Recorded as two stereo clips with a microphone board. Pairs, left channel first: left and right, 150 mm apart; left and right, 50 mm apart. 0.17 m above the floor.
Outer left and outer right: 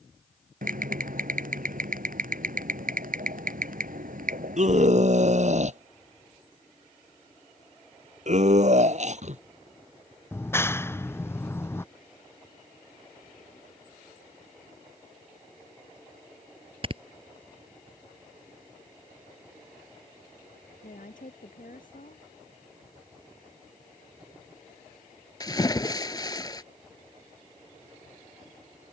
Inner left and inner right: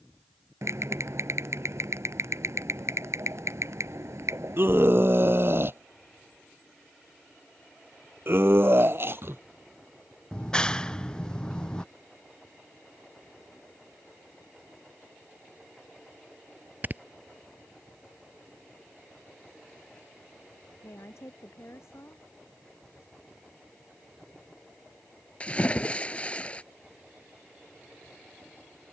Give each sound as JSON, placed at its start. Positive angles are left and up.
{"t": 0.6, "sound": "typing on a keyboard", "side_deg": -70}
{"t": 4.6, "sound": "a scream", "side_deg": -50}
{"t": 10.3, "sound": "a clap", "side_deg": 15}
{"t": 16.8, "sound": "snoring", "side_deg": -35}
{"t": 20.8, "sound": "a woman speaking", "side_deg": 60}
{"t": 25.4, "sound": "a splash", "side_deg": 25}